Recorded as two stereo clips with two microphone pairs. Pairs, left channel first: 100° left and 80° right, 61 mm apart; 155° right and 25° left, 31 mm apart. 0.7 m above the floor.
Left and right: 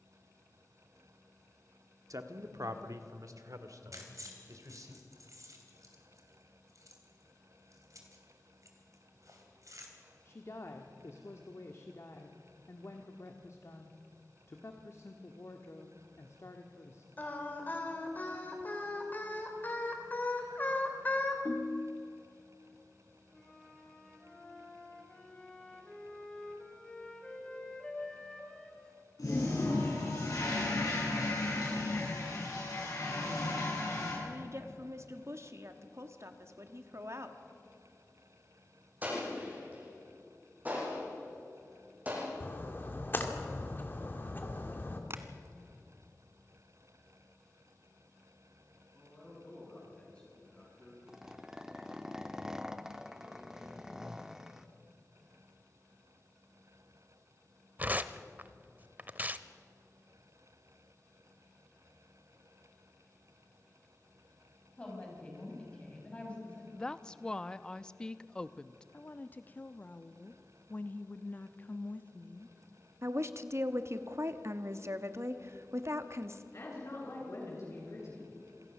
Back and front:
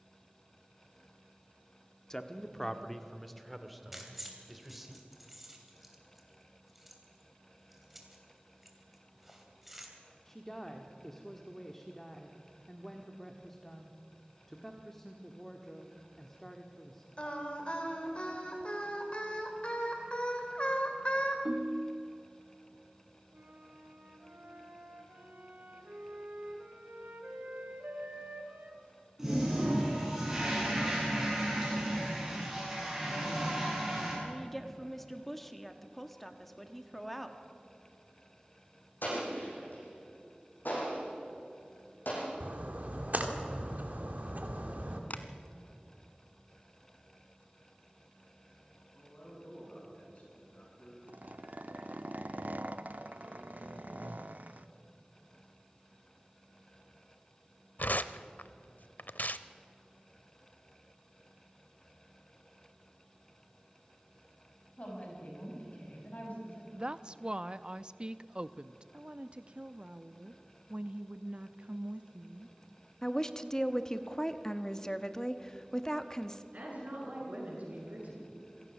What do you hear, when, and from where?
2.1 s a man speaking: 80° right, 1.2 m; by 4.9 s 55° right, 2.5 m
3.9 s keys jangling: 55° right, 3 m
10.2 s a woman speaking: 130° left, 1.4 m
17.2 s singing: 160° left, 3 m
21.4 s a ringtone: 60° left, 0.6 m
23.3 s a flute: 25° left, 2.5 m
29.2 s a toilet flushing: 105° left, 8.5 m
34.2 s a woman speaking: 70° right, 1.5 m
39.0 s an explosion: 140° right, 9.5 m
42.4 s a splash: 55° left, 2.0 m
45.1 s tapping: 120° right, 1.2 m
48.9 s a man speaking: 175° left, 9.5 m
51.1 s a zipper: 5° left, 0.8 m
57.8 s tearing paper: 140° right, 0.7 m
64.8 s a woman speaking: 170° left, 5.5 m
66.7 s a woman speaking: 50° left, 0.5 m
68.9 s a woman speaking: 65° left, 0.7 m
73.0 s a woman speaking: 85° right, 1.0 m
76.5 s a woman speaking: 65° left, 9 m